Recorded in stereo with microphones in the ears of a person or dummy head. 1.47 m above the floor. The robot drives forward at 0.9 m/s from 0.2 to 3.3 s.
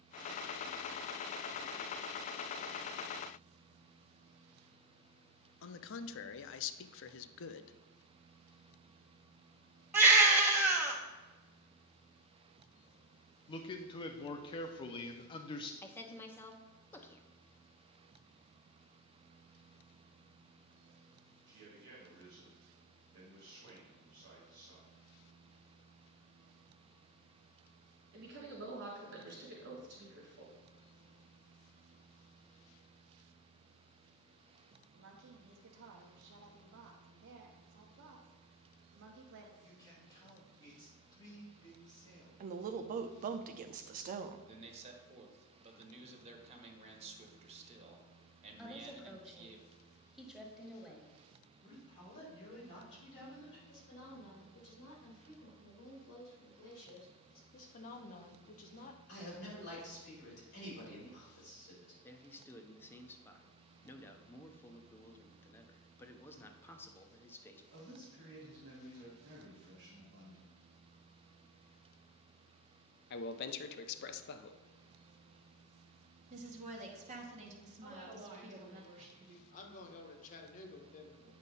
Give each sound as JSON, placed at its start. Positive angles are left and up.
{"t": 5.6, "sound": "a man speaking", "side_deg": 65, "distance_m": 0.5}
{"t": 9.9, "sound": "a baby crying", "side_deg": -10, "distance_m": 1.2}
{"t": 13.5, "sound": "a man speaking", "side_deg": 30, "distance_m": 0.6}
{"t": 15.8, "sound": "a woman speaking", "side_deg": 10, "distance_m": 1.0}
{"t": 21.5, "sound": "a man speaking", "side_deg": -70, "distance_m": 2.5}
{"t": 28.1, "sound": "a woman speaking", "side_deg": -65, "distance_m": 3.0}
{"t": 34.9, "sound": "a woman speaking", "side_deg": -70, "distance_m": 1.1}
{"t": 39.6, "sound": "a man speaking", "side_deg": 25, "distance_m": 2.5}
{"t": 42.4, "sound": "a woman speaking", "side_deg": -40, "distance_m": 0.6}
{"t": 44.5, "sound": "a man speaking", "side_deg": -40, "distance_m": 1.5}
{"t": 48.6, "sound": "a woman speaking", "side_deg": -5, "distance_m": 1.6}
{"t": 51.6, "sound": "a woman speaking", "side_deg": 35, "distance_m": 4.0}
{"t": 53.7, "sound": "a woman speaking", "side_deg": 70, "distance_m": 3.0}
{"t": 57.5, "sound": "a woman speaking", "side_deg": 45, "distance_m": 0.8}
{"t": 59.1, "sound": "a man speaking", "side_deg": 60, "distance_m": 4.0}
{"t": 62.0, "sound": "a man speaking", "side_deg": 15, "distance_m": 0.8}
{"t": 67.7, "sound": "a man speaking", "side_deg": -70, "distance_m": 3.0}
{"t": 73.1, "sound": "a man speaking", "side_deg": 60, "distance_m": 0.7}
{"t": 76.3, "sound": "a woman speaking", "side_deg": -40, "distance_m": 1.2}
{"t": 77.8, "sound": "a woman speaking", "side_deg": -35, "distance_m": 2.5}
{"t": 79.5, "sound": "a man speaking", "side_deg": 45, "distance_m": 1.1}